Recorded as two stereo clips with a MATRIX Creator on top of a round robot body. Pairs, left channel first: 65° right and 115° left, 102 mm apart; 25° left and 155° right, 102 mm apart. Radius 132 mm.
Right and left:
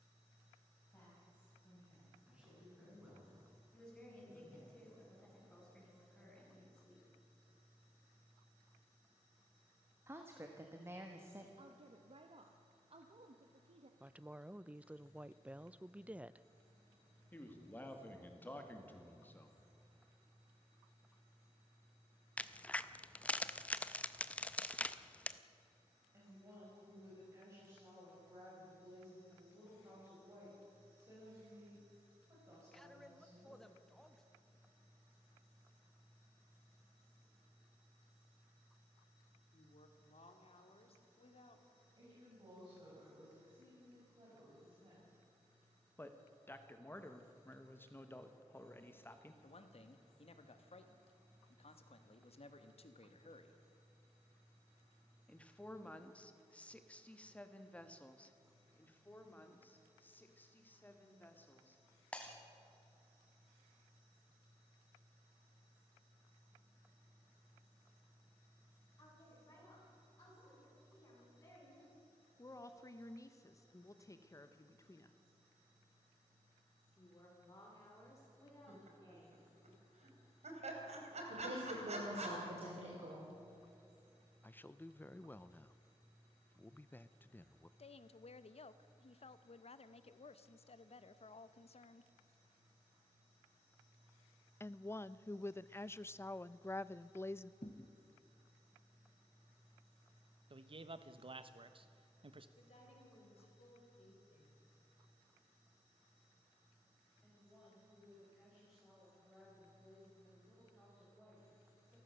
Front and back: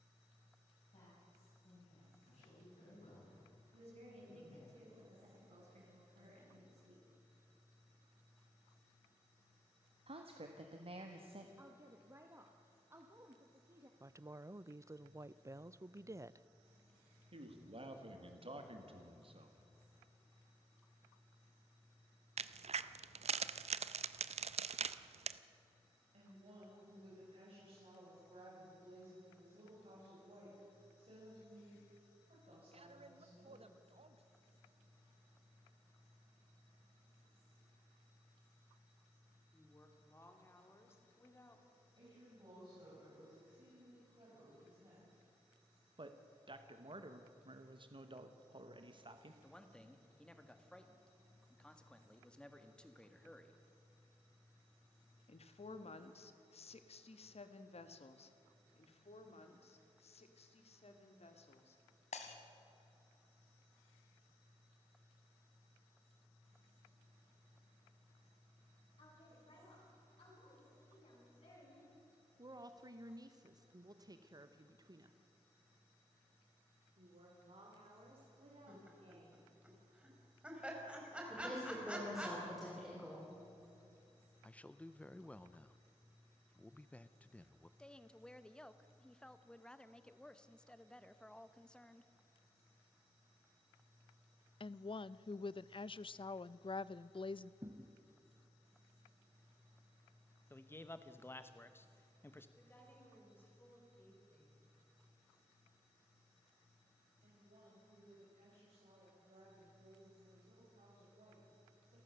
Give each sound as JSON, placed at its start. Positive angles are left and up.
{"t": 0.9, "sound": "a woman speaking", "azimuth_deg": 0, "distance_m": 6.5}
{"t": 2.3, "sound": "a man speaking", "azimuth_deg": 35, "distance_m": 9.0}
{"t": 3.7, "sound": "a woman speaking", "azimuth_deg": -150, "distance_m": 8.0}
{"t": 10.1, "sound": "a woman speaking", "azimuth_deg": 180, "distance_m": 1.4}
{"t": 11.6, "sound": "a woman speaking", "azimuth_deg": 135, "distance_m": 1.2}
{"t": 14.0, "sound": "a woman speaking", "azimuth_deg": 180, "distance_m": 0.6}
{"t": 17.3, "sound": "a man speaking", "azimuth_deg": -135, "distance_m": 2.0}
{"t": 22.4, "sound": "a crack", "azimuth_deg": -145, "distance_m": 0.5}
{"t": 26.1, "sound": "a woman speaking", "azimuth_deg": 175, "distance_m": 6.0}
{"t": 32.7, "sound": "a man speaking", "azimuth_deg": -150, "distance_m": 1.5}
{"t": 39.5, "sound": "a woman speaking", "azimuth_deg": -45, "distance_m": 2.5}
{"t": 42.0, "sound": "a woman speaking", "azimuth_deg": 155, "distance_m": 5.5}
{"t": 46.0, "sound": "a man speaking", "azimuth_deg": -130, "distance_m": 1.2}
{"t": 49.4, "sound": "a man speaking", "azimuth_deg": -60, "distance_m": 1.7}
{"t": 55.3, "sound": "a woman speaking", "azimuth_deg": 10, "distance_m": 1.4}
{"t": 58.8, "sound": "a woman speaking", "azimuth_deg": 5, "distance_m": 2.0}
{"t": 62.1, "sound": "breaking glass", "azimuth_deg": 10, "distance_m": 1.2}
{"t": 69.0, "sound": "a woman speaking", "azimuth_deg": -5, "distance_m": 8.5}
{"t": 72.4, "sound": "a woman speaking", "azimuth_deg": -115, "distance_m": 1.0}
{"t": 77.0, "sound": "a woman speaking", "azimuth_deg": -125, "distance_m": 3.0}
{"t": 78.7, "sound": "laughter", "azimuth_deg": 120, "distance_m": 4.5}
{"t": 81.3, "sound": "a woman speaking", "azimuth_deg": 115, "distance_m": 3.5}
{"t": 84.4, "sound": "a man speaking", "azimuth_deg": -30, "distance_m": 0.7}
{"t": 87.8, "sound": "a woman speaking", "azimuth_deg": -60, "distance_m": 0.8}
{"t": 94.6, "sound": "a woman speaking", "azimuth_deg": -5, "distance_m": 0.6}
{"t": 97.6, "sound": "a thud", "azimuth_deg": -95, "distance_m": 0.9}
{"t": 100.5, "sound": "a man speaking", "azimuth_deg": 90, "distance_m": 0.9}
{"t": 102.6, "sound": "a woman speaking", "azimuth_deg": -50, "distance_m": 5.0}
{"t": 107.2, "sound": "a woman speaking", "azimuth_deg": -155, "distance_m": 6.0}